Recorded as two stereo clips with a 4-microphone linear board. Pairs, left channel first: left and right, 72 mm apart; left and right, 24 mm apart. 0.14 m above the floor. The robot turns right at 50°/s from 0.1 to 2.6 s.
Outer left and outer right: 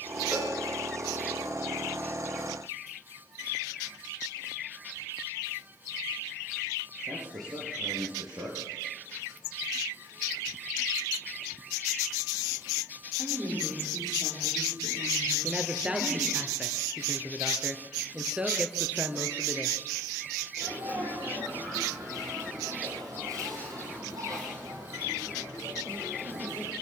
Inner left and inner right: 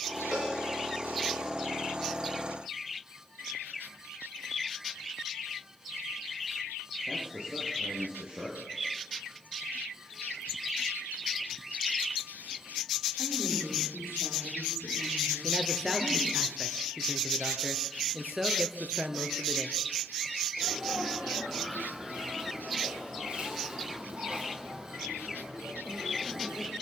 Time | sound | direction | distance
0.3 | a cowbell | 10° right (ahead or behind) | 8 m
7.1 | a man speaking | 65° right (ahead or behind) | 7 m
13.2 | a woman speaking | 35° right (ahead or behind) | 9 m
15.4 | a man speaking | 15° right (ahead or behind) | 2.5 m
20.6 | a sneeze | 50° right (ahead or behind) | 5 m